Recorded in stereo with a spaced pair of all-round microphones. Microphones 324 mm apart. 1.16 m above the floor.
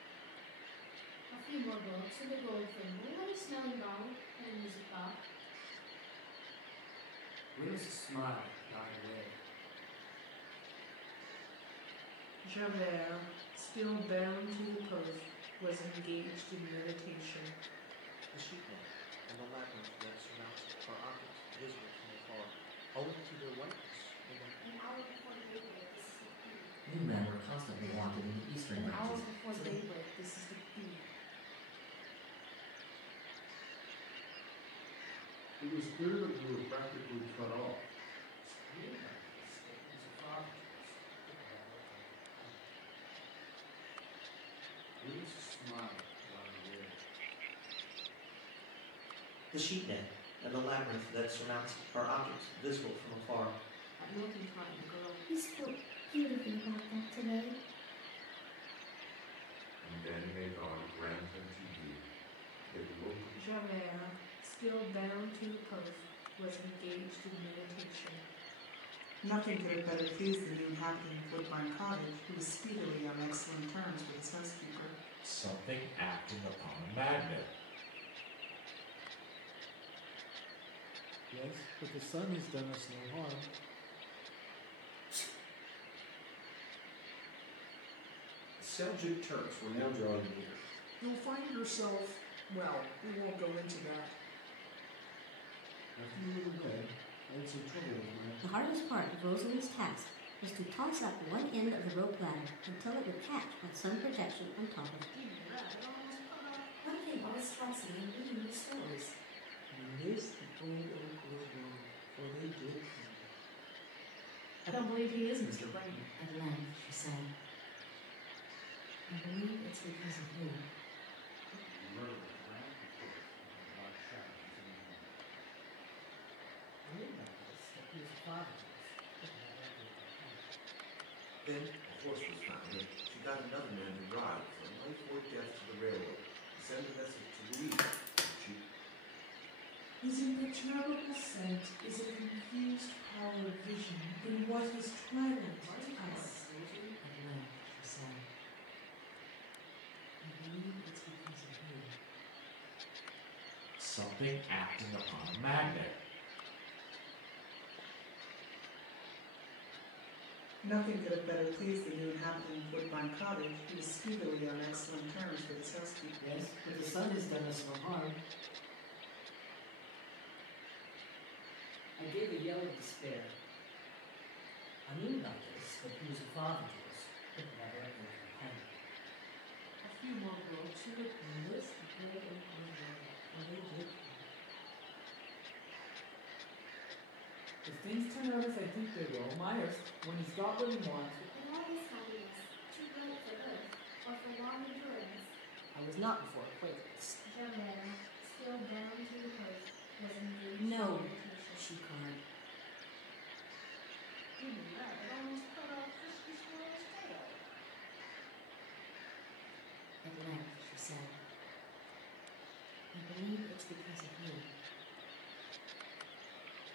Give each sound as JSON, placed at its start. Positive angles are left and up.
{"t": 1.3, "sound": "a woman speaking", "side_deg": -35, "distance_m": 1.4}
{"t": 7.6, "sound": "a man speaking", "side_deg": 75, "distance_m": 1.1}
{"t": 12.4, "sound": "a woman speaking", "side_deg": -45, "distance_m": 0.9}
{"t": 18.3, "sound": "a man speaking", "side_deg": -15, "distance_m": 0.7}
{"t": 24.6, "sound": "a woman speaking", "side_deg": 70, "distance_m": 1.2}
{"t": 26.9, "sound": "a man speaking", "side_deg": -40, "distance_m": 1.5}
{"t": 28.8, "sound": "a woman speaking", "side_deg": 10, "distance_m": 1.0}
{"t": 35.6, "sound": "a man speaking", "side_deg": 10, "distance_m": 2.5}
{"t": 38.6, "sound": "a man speaking", "side_deg": 30, "distance_m": 2.0}
{"t": 45.0, "sound": "a man speaking", "side_deg": 40, "distance_m": 2.5}
{"t": 49.5, "sound": "a man speaking", "side_deg": -20, "distance_m": 1.4}
{"t": 54.0, "sound": "a woman speaking", "side_deg": 60, "distance_m": 0.9}
{"t": 55.3, "sound": "a woman speaking", "side_deg": 0, "distance_m": 0.9}
{"t": 59.8, "sound": "a man speaking", "side_deg": -5, "distance_m": 2.5}
{"t": 63.4, "sound": "a woman speaking", "side_deg": 60, "distance_m": 0.9}
{"t": 69.2, "sound": "a woman speaking", "side_deg": 75, "distance_m": 0.9}
{"t": 75.2, "sound": "a man speaking", "side_deg": -25, "distance_m": 1.6}
{"t": 81.3, "sound": "a man speaking", "side_deg": -15, "distance_m": 0.5}
{"t": 85.1, "sound": "a sneeze", "side_deg": 45, "distance_m": 1.4}
{"t": 88.6, "sound": "a man speaking", "side_deg": 35, "distance_m": 1.4}
{"t": 91.0, "sound": "a woman speaking", "side_deg": -40, "distance_m": 0.8}
{"t": 96.0, "sound": "a man speaking", "side_deg": 65, "distance_m": 1.0}
{"t": 98.4, "sound": "a woman speaking", "side_deg": -60, "distance_m": 0.7}
{"t": 105.1, "sound": "a woman speaking", "side_deg": -50, "distance_m": 0.8}
{"t": 106.8, "sound": "a woman speaking", "side_deg": 35, "distance_m": 3.0}
{"t": 109.7, "sound": "a woman speaking", "side_deg": -25, "distance_m": 0.9}
{"t": 114.7, "sound": "a woman speaking", "side_deg": 25, "distance_m": 1.0}
{"t": 116.2, "sound": "a woman speaking", "side_deg": 30, "distance_m": 1.7}
{"t": 121.5, "sound": "a man speaking", "side_deg": 10, "distance_m": 2.5}
{"t": 126.8, "sound": "a man speaking", "side_deg": 55, "distance_m": 1.8}
{"t": 131.4, "sound": "a man speaking", "side_deg": -35, "distance_m": 1.4}
{"t": 137.5, "sound": "crushing", "side_deg": 70, "distance_m": 0.5}
{"t": 140.0, "sound": "a woman speaking", "side_deg": 40, "distance_m": 1.6}
{"t": 145.5, "sound": "a woman speaking", "side_deg": -50, "distance_m": 1.0}
{"t": 147.0, "sound": "a woman speaking", "side_deg": 45, "distance_m": 0.9}
{"t": 153.8, "sound": "a man speaking", "side_deg": -50, "distance_m": 0.7}
{"t": 160.6, "sound": "a woman speaking", "side_deg": 35, "distance_m": 2.5}
{"t": 166.2, "sound": "a man speaking", "side_deg": 85, "distance_m": 1.1}
{"t": 172.0, "sound": "a man speaking", "side_deg": 30, "distance_m": 1.5}
{"t": 174.9, "sound": "a man speaking", "side_deg": 20, "distance_m": 1.0}
{"t": 179.8, "sound": "a woman speaking", "side_deg": -70, "distance_m": 0.8}
{"t": 181.2, "sound": "a woman speaking", "side_deg": 50, "distance_m": 1.9}
{"t": 187.7, "sound": "a man speaking", "side_deg": -10, "distance_m": 1.4}
{"t": 191.3, "sound": "a woman speaking", "side_deg": -45, "distance_m": 1.5}
{"t": 195.8, "sound": "a man speaking", "side_deg": -75, "distance_m": 0.6}
{"t": 197.2, "sound": "a woman speaking", "side_deg": 60, "distance_m": 1.6}
{"t": 200.6, "sound": "a woman speaking", "side_deg": 15, "distance_m": 1.0}
{"t": 204.4, "sound": "a woman speaking", "side_deg": 0, "distance_m": 1.7}
{"t": 210.0, "sound": "a woman speaking", "side_deg": -35, "distance_m": 0.8}